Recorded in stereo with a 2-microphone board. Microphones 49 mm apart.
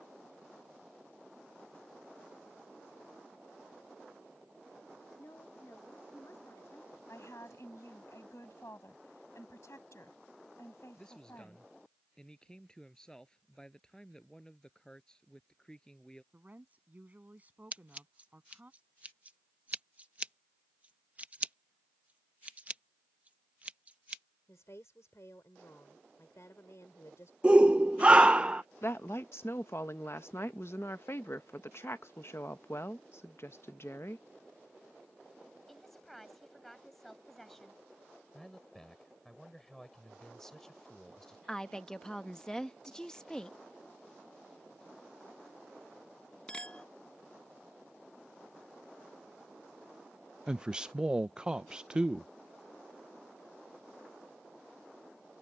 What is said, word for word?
No, no, you must not tell. I had in you a good father, and protector, and faithful This was friend. done, and he came to himself by the time that one of the carts with the creaking wheel. The rents usually spoken of are con- His face was pale and drawn, like that of a man who had just... That light snow falling last night was in our favor, for the tracks will show up well, suggested Jerry. In his surprise, he forgot his self-possession. When I look back, I wonder how I can have been such a fool as to... I beg your pardon, sir. Did you speak? And for small cops, too.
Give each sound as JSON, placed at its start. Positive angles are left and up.
{"t": 5.2, "sound": "a woman speaking", "side_deg": 75}
{"t": 7.1, "sound": "a woman speaking", "side_deg": 75}
{"t": 11.0, "sound": "a man speaking", "side_deg": 15}
{"t": 16.3, "sound": "a woman speaking", "side_deg": -35}
{"t": 17.7, "sound": "scissors", "side_deg": -30}
{"t": 24.5, "sound": "a woman speaking", "side_deg": 75}
{"t": 27.4, "sound": "a shout", "side_deg": -25}
{"t": 28.8, "sound": "a woman speaking", "side_deg": 60}
{"t": 35.7, "sound": "a woman speaking", "side_deg": 5}
{"t": 38.3, "sound": "a man speaking", "side_deg": 10}
{"t": 41.5, "sound": "a woman speaking", "side_deg": 15}
{"t": 46.5, "sound": "a clink", "side_deg": 25}
{"t": 50.5, "sound": "a man speaking", "side_deg": -20}